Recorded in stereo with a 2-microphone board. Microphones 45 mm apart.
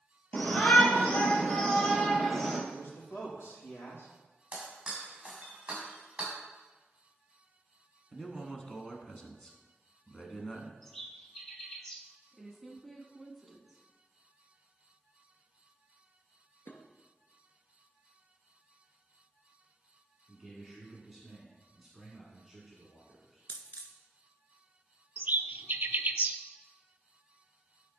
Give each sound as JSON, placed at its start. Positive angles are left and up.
{"t": 0.3, "sound": "a shout", "side_deg": 35, "distance_m": 2.5}
{"t": 2.7, "sound": "a man speaking", "side_deg": 70, "distance_m": 4.0}
{"t": 4.5, "sound": "breaking glass", "side_deg": -20, "distance_m": 4.0}
{"t": 8.1, "sound": "a man speaking", "side_deg": 20, "distance_m": 1.2}
{"t": 10.8, "sound": "a bird", "side_deg": 5, "distance_m": 1.4}
{"t": 12.3, "sound": "a woman speaking", "side_deg": -5, "distance_m": 1.1}
{"t": 16.7, "sound": "dishes clattering", "side_deg": 50, "distance_m": 1.4}
{"t": 20.3, "sound": "a man speaking", "side_deg": -5, "distance_m": 1.8}
{"t": 23.5, "sound": "a dropped coin", "side_deg": 45, "distance_m": 0.8}
{"t": 25.2, "sound": "a bird", "side_deg": -45, "distance_m": 0.5}